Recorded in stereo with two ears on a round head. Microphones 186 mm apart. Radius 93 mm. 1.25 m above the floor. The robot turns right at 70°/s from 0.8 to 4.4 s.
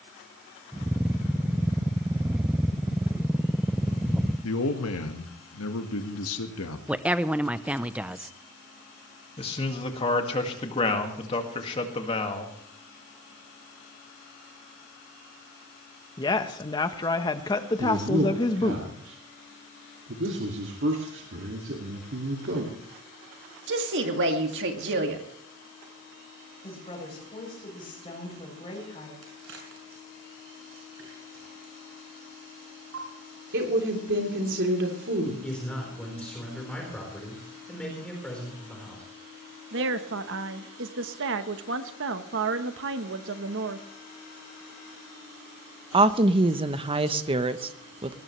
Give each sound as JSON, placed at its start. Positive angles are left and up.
{"t": 4.4, "sound": "a man speaking", "side_deg": 70, "distance_m": 1.5}
{"t": 6.9, "sound": "a woman speaking", "side_deg": -5, "distance_m": 0.6}
{"t": 9.4, "sound": "a man speaking", "side_deg": 25, "distance_m": 2.0}
{"t": 16.2, "sound": "a woman speaking", "side_deg": 20, "distance_m": 1.0}
{"t": 17.8, "sound": "a man speaking", "side_deg": -60, "distance_m": 2.0}
{"t": 23.7, "sound": "a woman speaking", "side_deg": -65, "distance_m": 2.0}
{"t": 26.6, "sound": "a woman speaking", "side_deg": 25, "distance_m": 7.5}
{"t": 29.2, "sound": "a crack", "side_deg": -65, "distance_m": 6.0}
{"t": 33.5, "sound": "a woman speaking", "side_deg": -65, "distance_m": 3.5}
{"t": 35.4, "sound": "a man speaking", "side_deg": 5, "distance_m": 4.5}
{"t": 39.7, "sound": "a woman speaking", "side_deg": -65, "distance_m": 1.1}
{"t": 45.9, "sound": "a woman speaking", "side_deg": -25, "distance_m": 0.8}